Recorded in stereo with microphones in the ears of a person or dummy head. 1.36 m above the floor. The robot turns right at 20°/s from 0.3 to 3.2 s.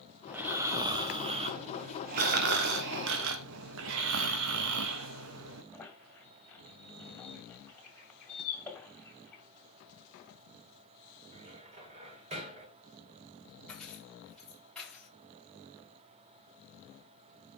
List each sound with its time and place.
0.3 s snoring: 170° right, 1.2 m; by 5.6 s 110° right, 1.2 m
5.7 s a squeak: 5° left (ahead or behind), 2 m
11.3 s a cupboard door: 30° right (ahead or behind), 2 m
13.7 s keys jangling: 5° left (ahead or behind), 8.5 m